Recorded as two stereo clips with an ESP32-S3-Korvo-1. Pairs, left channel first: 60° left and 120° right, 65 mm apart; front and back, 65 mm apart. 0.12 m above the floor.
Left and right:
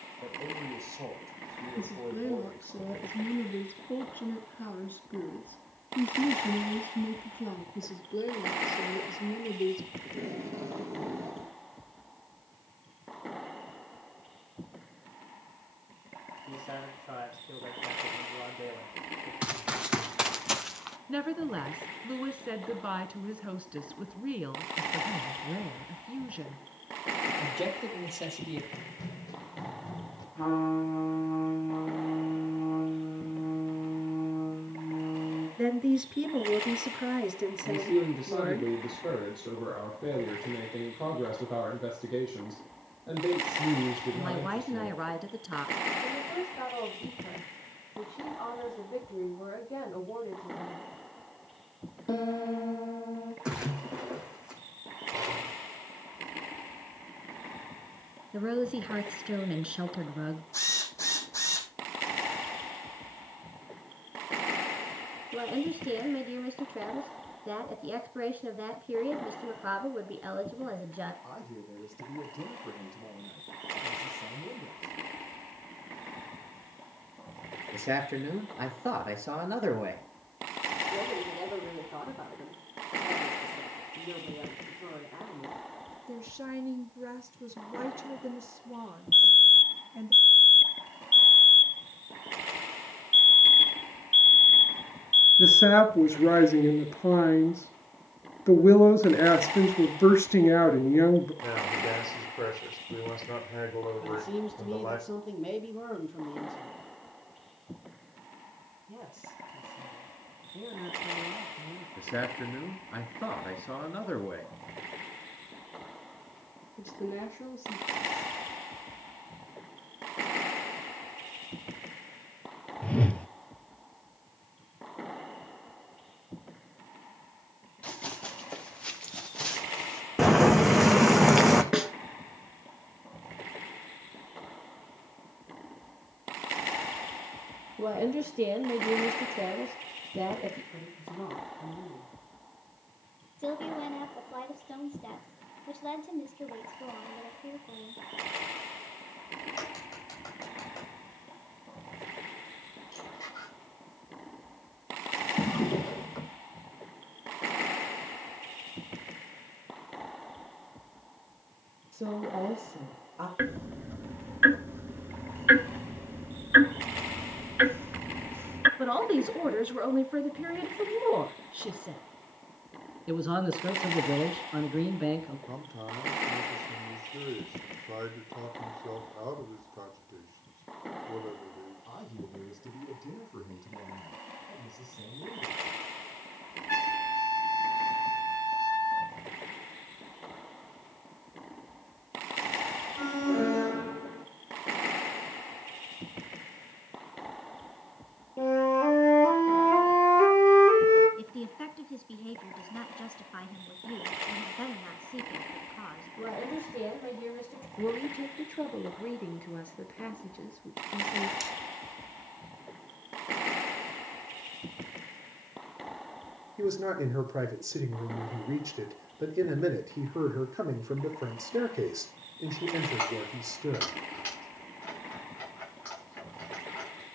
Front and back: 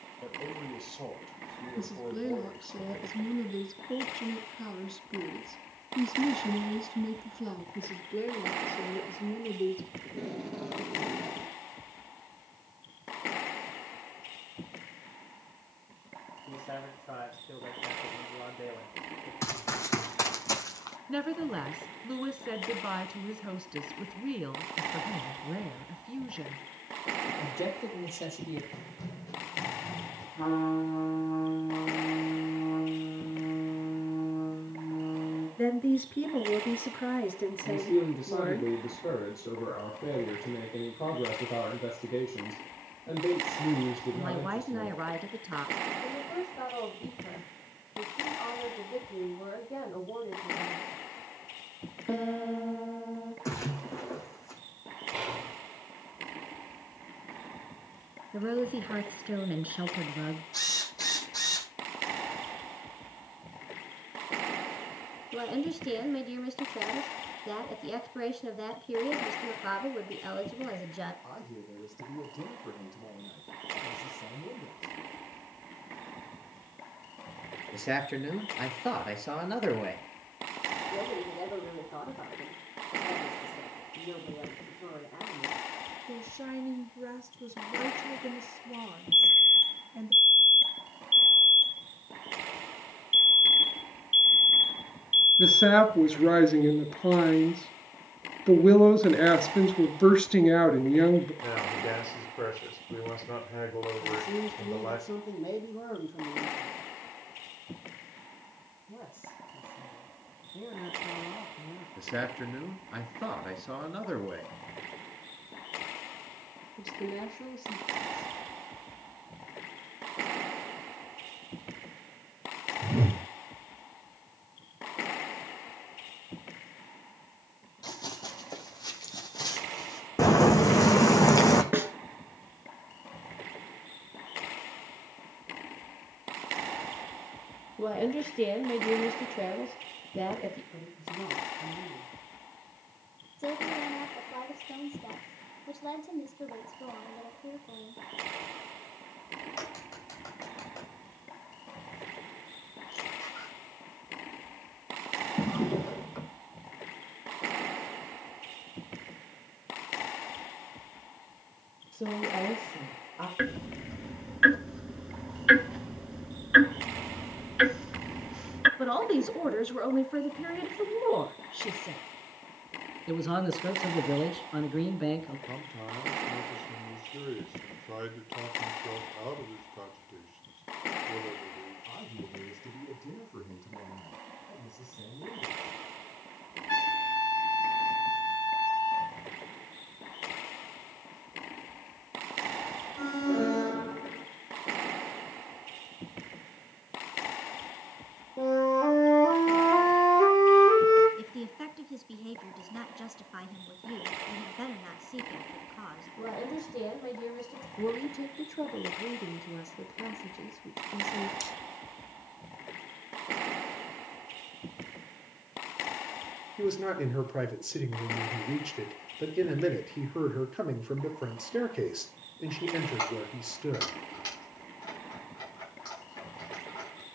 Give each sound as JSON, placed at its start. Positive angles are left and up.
{"t": 0.2, "sound": "a man speaking", "azimuth_deg": -85, "distance_m": 4.5}
{"t": 1.8, "sound": "a woman speaking", "azimuth_deg": 80, "distance_m": 1.7}
{"t": 7.8, "sound": "a woman speaking", "azimuth_deg": 55, "distance_m": 1.9}
{"t": 10.1, "sound": "tape being pulled", "azimuth_deg": -100, "distance_m": 1.8}
{"t": 16.5, "sound": "a man speaking", "azimuth_deg": -45, "distance_m": 4.5}
{"t": 19.4, "sound": "running footsteps", "azimuth_deg": -45, "distance_m": 2.5}
{"t": 21.1, "sound": "a woman speaking", "azimuth_deg": -140, "distance_m": 1.3}
{"t": 27.3, "sound": "a man speaking", "azimuth_deg": -30, "distance_m": 3.5}
{"t": 28.7, "sound": "running footsteps", "azimuth_deg": 25, "distance_m": 1.3}
{"t": 30.4, "sound": "a trumpet", "azimuth_deg": -10, "distance_m": 7.5}
{"t": 35.6, "sound": "a woman speaking", "azimuth_deg": -45, "distance_m": 1.8}
{"t": 37.6, "sound": "a man speaking", "azimuth_deg": -25, "distance_m": 4.0}
{"t": 44.1, "sound": "a woman speaking", "azimuth_deg": 155, "distance_m": 1.4}
{"t": 46.0, "sound": "a woman speaking", "azimuth_deg": 30, "distance_m": 7.5}
{"t": 52.1, "sound": "a piano", "azimuth_deg": 65, "distance_m": 1.4}
{"t": 53.5, "sound": "a splash", "azimuth_deg": -40, "distance_m": 3.0}
{"t": 55.1, "sound": "whispering", "azimuth_deg": -105, "distance_m": 2.5}
{"t": 58.3, "sound": "a woman speaking", "azimuth_deg": -170, "distance_m": 1.1}
{"t": 60.5, "sound": "a drill", "azimuth_deg": 20, "distance_m": 2.5}
{"t": 65.3, "sound": "a woman speaking", "azimuth_deg": -105, "distance_m": 1.3}
{"t": 71.2, "sound": "a man speaking", "azimuth_deg": -10, "distance_m": 5.5}
{"t": 77.7, "sound": "a man speaking", "azimuth_deg": -85, "distance_m": 2.5}
{"t": 80.9, "sound": "a woman speaking", "azimuth_deg": -35, "distance_m": 5.0}
{"t": 86.1, "sound": "a woman speaking", "azimuth_deg": -150, "distance_m": 1.7}
{"t": 89.1, "sound": "a fire alarm", "azimuth_deg": 135, "distance_m": 2.0}
{"t": 95.4, "sound": "a woman speaking", "azimuth_deg": 70, "distance_m": 1.6}
{"t": 101.4, "sound": "a man speaking", "azimuth_deg": 35, "distance_m": 3.5}
{"t": 104.0, "sound": "a man speaking", "azimuth_deg": -20, "distance_m": 4.0}
{"t": 108.9, "sound": "a woman speaking", "azimuth_deg": -55, "distance_m": 4.0}
{"t": 112.0, "sound": "a man speaking", "azimuth_deg": 95, "distance_m": 1.5}
{"t": 116.8, "sound": "a woman speaking", "azimuth_deg": 10, "distance_m": 5.0}
{"t": 122.8, "sound": "a whoosh", "azimuth_deg": 130, "distance_m": 0.7}
{"t": 127.8, "sound": "running footsteps", "azimuth_deg": -10, "distance_m": 1.8}
{"t": 130.2, "sound": "boiling", "azimuth_deg": -30, "distance_m": 1.3}
{"t": 131.7, "sound": "a snare drum", "azimuth_deg": 170, "distance_m": 1.0}
{"t": 137.8, "sound": "a woman speaking", "azimuth_deg": -70, "distance_m": 3.0}
{"t": 140.7, "sound": "a man speaking", "azimuth_deg": 0, "distance_m": 7.0}
{"t": 143.4, "sound": "a woman speaking", "azimuth_deg": -10, "distance_m": 2.5}
{"t": 149.4, "sound": "a crack", "azimuth_deg": 30, "distance_m": 5.5}
{"t": 155.4, "sound": "a drawer", "azimuth_deg": 40, "distance_m": 1.3}
{"t": 161.9, "sound": "a woman speaking", "azimuth_deg": -80, "distance_m": 2.5}
{"t": 163.4, "sound": "ticking", "azimuth_deg": -110, "distance_m": 0.9}
{"t": 168.8, "sound": "a woman speaking", "azimuth_deg": -70, "distance_m": 1.6}
{"t": 173.1, "sound": "a man speaking", "azimuth_deg": -85, "distance_m": 1.6}
{"t": 175.5, "sound": "a man speaking", "azimuth_deg": -100, "distance_m": 2.5}
{"t": 181.8, "sound": "a man speaking", "azimuth_deg": 35, "distance_m": 5.0}
{"t": 186.7, "sound": "a trumpet", "azimuth_deg": 15, "distance_m": 5.0}
{"t": 193.0, "sound": "an alarm", "azimuth_deg": 15, "distance_m": 9.0}
{"t": 198.4, "sound": "a flute", "azimuth_deg": 15, "distance_m": 2.5}
{"t": 201.2, "sound": "a woman speaking", "azimuth_deg": 100, "distance_m": 1.4}
{"t": 206.2, "sound": "a woman speaking", "azimuth_deg": 0, "distance_m": 6.5}
{"t": 207.8, "sound": "a woman speaking", "azimuth_deg": 0, "distance_m": 1.8}
{"t": 211.4, "sound": "scissors", "azimuth_deg": -30, "distance_m": 4.5}
{"t": 216.6, "sound": "a man speaking", "azimuth_deg": -100, "distance_m": 2.5}
{"t": 223.0, "sound": "keys jangling", "azimuth_deg": 5, "distance_m": 9.5}